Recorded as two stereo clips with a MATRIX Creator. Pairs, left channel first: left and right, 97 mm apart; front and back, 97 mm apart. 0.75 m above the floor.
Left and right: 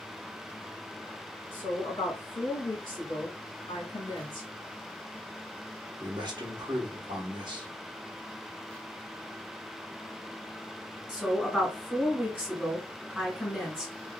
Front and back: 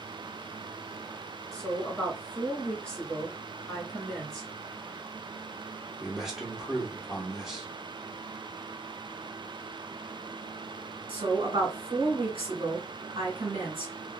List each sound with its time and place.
1.5 s a woman speaking: 85° left, 1.8 m
6.0 s a man speaking: 95° right, 1.2 m
11.1 s a woman speaking: 170° left, 1.5 m